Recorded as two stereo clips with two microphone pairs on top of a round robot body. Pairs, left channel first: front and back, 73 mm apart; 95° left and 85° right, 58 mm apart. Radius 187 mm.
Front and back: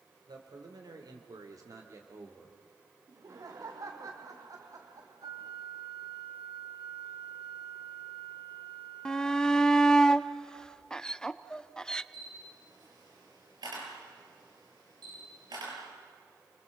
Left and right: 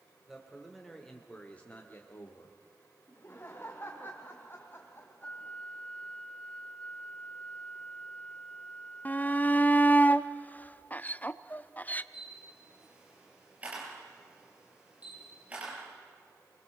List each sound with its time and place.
0.3 s a man speaking: 170° right, 3 m; by 2.6 s 115° left, 2 m
3.1 s laughter: 145° left, 1.7 m
5.2 s a flute: 170° left, 1.0 m
9.1 s a shout: 60° left, 1.0 m
12.1 s a camera shutter: 155° right, 5.5 m